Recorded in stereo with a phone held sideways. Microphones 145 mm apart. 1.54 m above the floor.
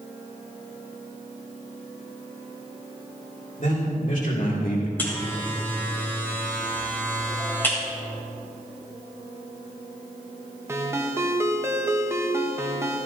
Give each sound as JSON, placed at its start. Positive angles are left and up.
{"t": 3.6, "sound": "a man speaking", "side_deg": 60, "distance_m": 3.5}
{"t": 5.0, "sound": "a buzzer", "side_deg": 15, "distance_m": 2.5}
{"t": 10.7, "sound": "a ringtone", "side_deg": -15, "distance_m": 1.0}